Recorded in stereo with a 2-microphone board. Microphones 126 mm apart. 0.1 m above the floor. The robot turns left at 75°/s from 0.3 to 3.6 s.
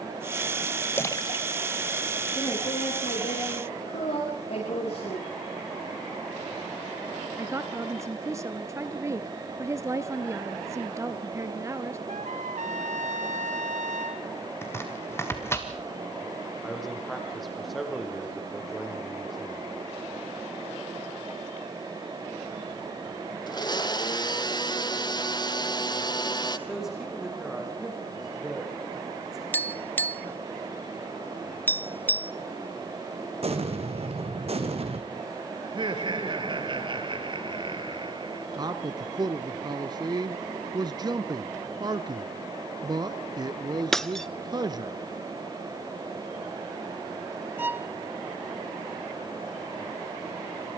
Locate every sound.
1.0 s a splash: 15° left (ahead or behind), 0.7 m; by 1.5 s 45° left (ahead or behind), 0.7 m
2.4 s a woman speaking: 150° left, 8 m; by 5.3 s 60° left, 8 m
7.4 s a woman speaking: 25° right (ahead or behind), 1.7 m
12.1 s a trumpet: 75° right (ahead or behind), 2.5 m
14.6 s chopping: 20° left (ahead or behind), 3.5 m
16.6 s a man speaking: centre (ahead or behind), 5.5 m
23.5 s a blender: 35° left (ahead or behind), 1.2 m
26.7 s a man speaking: 5° right (ahead or behind), 7.5 m
29.5 s tapping: 15° left (ahead or behind), 0.6 m
33.4 s an explosion: 50° right (ahead or behind), 3.5 m
35.6 s laughter: 40° right (ahead or behind), 2 m
38.6 s a man speaking: 35° right (ahead or behind), 1.3 m
43.9 s breaking glass: 5° left (ahead or behind), 0.8 m
47.6 s a violin: 15° right (ahead or behind), 1.1 m